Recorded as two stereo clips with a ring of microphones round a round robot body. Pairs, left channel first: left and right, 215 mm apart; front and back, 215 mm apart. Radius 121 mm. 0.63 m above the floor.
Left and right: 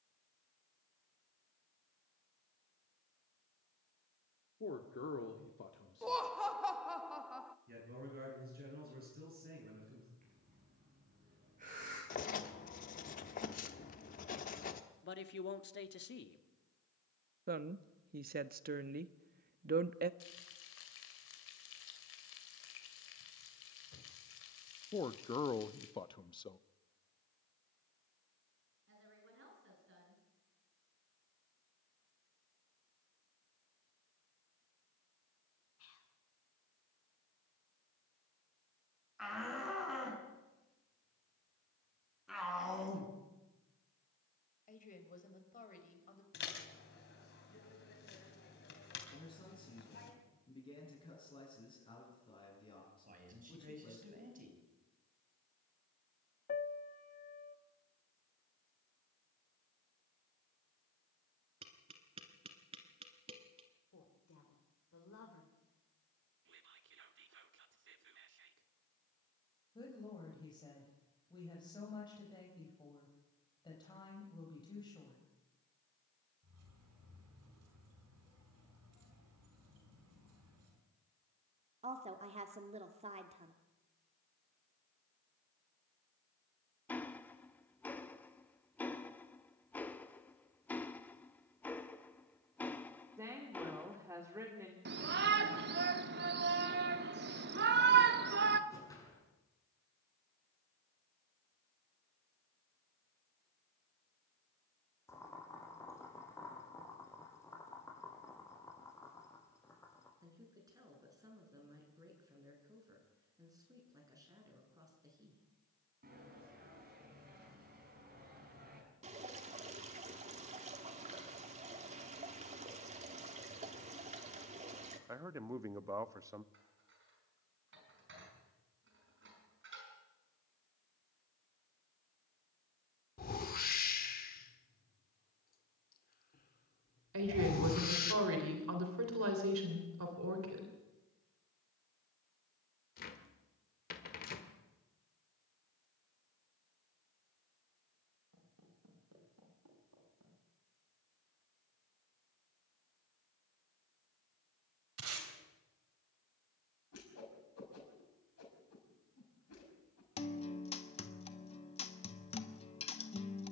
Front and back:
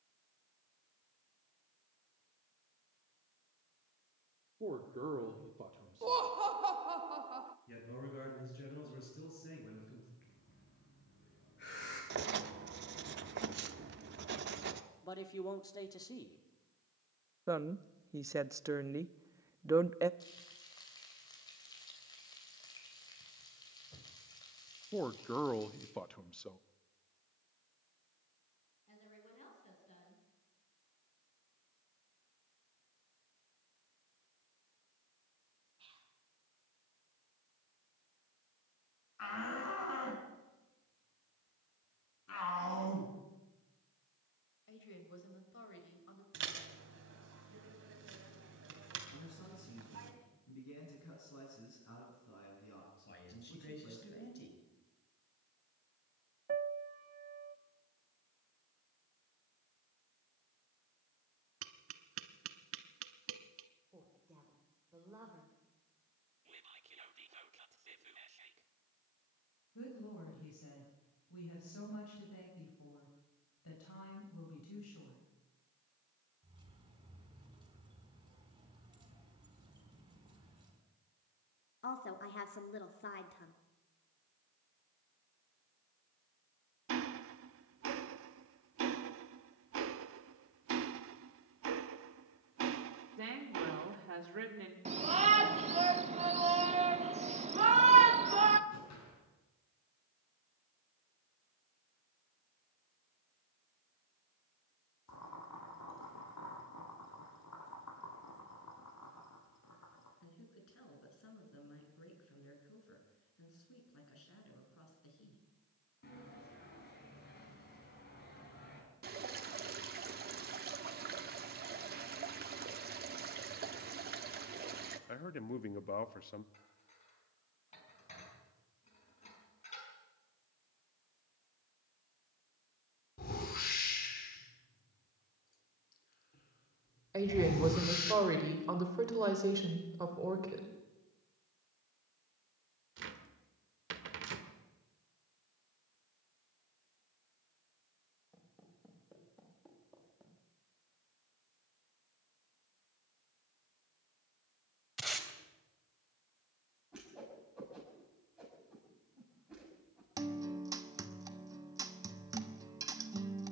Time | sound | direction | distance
4.6 | a man speaking | 125° left | 1.4 m
6.0 | laughter | 175° right | 0.7 m
7.7 | a man speaking | 45° right | 8 m
10.2 | breathing | 35° right | 7.5 m
12.1 | writing | 140° left | 1.1 m
15.0 | a man speaking | 70° left | 1.4 m
17.5 | a woman speaking | 110° right | 0.7 m
20.2 | frying | 75° left | 2.5 m
24.9 | a man speaking | 80° left | 0.5 m
28.9 | a woman speaking | 60° right | 8 m
35.8 | whispering | 110° left | 2.5 m
39.2 | a shout | straight ahead | 7 m
44.7 | a woman speaking | 40° left | 4 m
46.3 | dishes clattering | 140° left | 3 m
49.1 | a man speaking | 25° left | 7.5 m
53.0 | a man speaking | 40° right | 5.5 m
56.5 | a piano | 135° left | 0.6 m
61.6 | tapping | 160° right | 1.5 m
63.9 | a woman speaking | 100° left | 3 m
66.5 | whispering | 120° right | 1.5 m
69.8 | a woman speaking | 20° left | 4.5 m
76.4 | keys jangling | 110° right | 4.5 m
81.8 | a woman speaking | 30° right | 1.3 m
86.9 | ticking | 170° left | 0.7 m
93.2 | a woman speaking | 170° right | 1.9 m
94.8 | a shout | 125° right | 1.4 m
98.7 | a whoosh | 15° left | 7.5 m
105.1 | boiling | 10° left | 5 m
110.2 | a woman speaking | 15° right | 7 m
116.0 | a sliding door | 45° right | 5.5 m
119.0 | dripping | 145° right | 1.5 m
125.1 | a man speaking | 20° right | 0.8 m
126.5 | dishes clattering | 60° right | 5 m
133.2 | a whoosh | 45° left | 2 m
137.1 | a woman speaking | 105° right | 3.5 m
143.0 | a cupboard door | 140° left | 1.5 m
148.3 | footsteps | 85° right | 9 m
155.0 | tape being pulled | 90° right | 4 m
156.9 | a whoosh | 95° left | 5.5 m
160.2 | a guitar | 120° left | 1.2 m